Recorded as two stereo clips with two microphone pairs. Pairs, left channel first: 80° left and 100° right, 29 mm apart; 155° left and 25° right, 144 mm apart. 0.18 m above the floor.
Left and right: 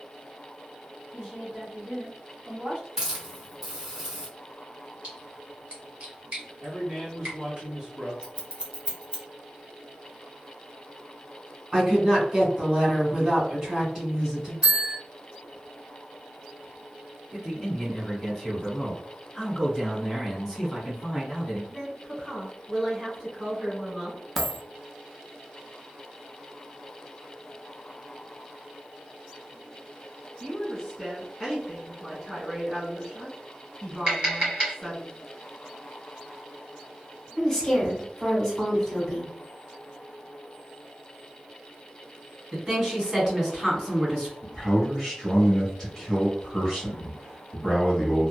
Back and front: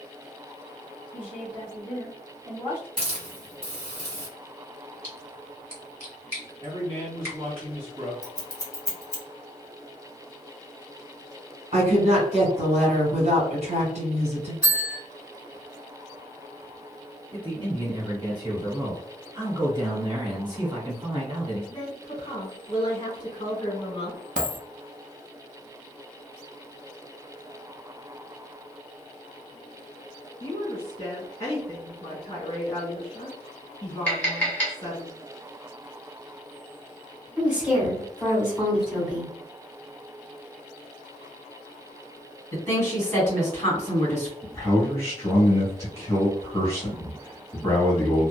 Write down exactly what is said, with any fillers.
Później Brazylię. Pogłaść? Every man was watching this brook. I could not get the letter without attracting his attention. If the Indian ever gets here with a rope, I'll go down there and see if I can find out that it's... Then, Papa, will I have to call her Mama? Do you understand anything of my tirade, Alyosha? Ivan said. I was scared, for I was fond of Toby. The things she said to Miss Thompson were just... Powder strong enough to kill a person. The brow of the old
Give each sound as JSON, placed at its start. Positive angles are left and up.
{"t": 1.1, "sound": "a woman speaking", "azimuth_deg": -100, "distance_m": 1.5}
{"t": 3.0, "sound": "a hiss", "azimuth_deg": -25, "distance_m": 1.7}
{"t": 5.0, "sound": "a splash", "azimuth_deg": -100, "distance_m": 1.7}
{"t": 6.6, "sound": "a man speaking", "azimuth_deg": -30, "distance_m": 1.9}
{"t": 8.2, "sound": "scissors", "azimuth_deg": -150, "distance_m": 0.8}
{"t": 11.7, "sound": "a woman speaking", "azimuth_deg": -40, "distance_m": 1.5}
{"t": 14.6, "sound": "a bell", "azimuth_deg": -80, "distance_m": 1.7}
{"t": 17.3, "sound": "a man speaking", "azimuth_deg": -5, "distance_m": 1.4}
{"t": 21.7, "sound": "a woman speaking", "azimuth_deg": -175, "distance_m": 1.5}
{"t": 24.4, "sound": "a dropped coin", "azimuth_deg": 0, "distance_m": 0.6}
{"t": 30.4, "sound": "a woman speaking", "azimuth_deg": -175, "distance_m": 1.8}
{"t": 34.1, "sound": "tapping", "azimuth_deg": -130, "distance_m": 1.8}
{"t": 37.4, "sound": "a woman speaking", "azimuth_deg": 45, "distance_m": 1.2}
{"t": 42.5, "sound": "a woman speaking", "azimuth_deg": -145, "distance_m": 1.8}
{"t": 44.4, "sound": "a man speaking", "azimuth_deg": 140, "distance_m": 1.0}